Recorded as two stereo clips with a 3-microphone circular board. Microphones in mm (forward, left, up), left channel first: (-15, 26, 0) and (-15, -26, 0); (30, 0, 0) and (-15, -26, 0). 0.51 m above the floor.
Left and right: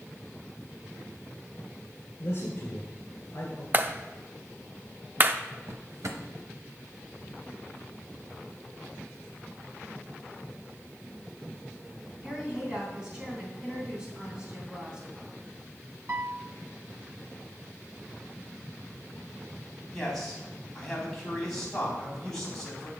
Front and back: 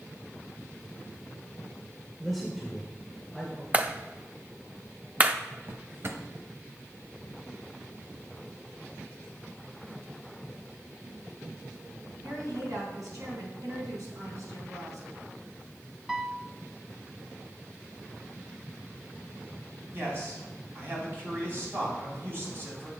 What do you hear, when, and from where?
2.2 s a man speaking: 120° left, 1.9 m
3.7 s a clap: 110° right, 0.6 m
5.7 s a drawer: 110° right, 0.9 m
12.2 s a woman speaking: 165° right, 3.5 m
16.1 s a piano: 70° right, 0.5 m
19.9 s a man speaking: 170° left, 3.5 m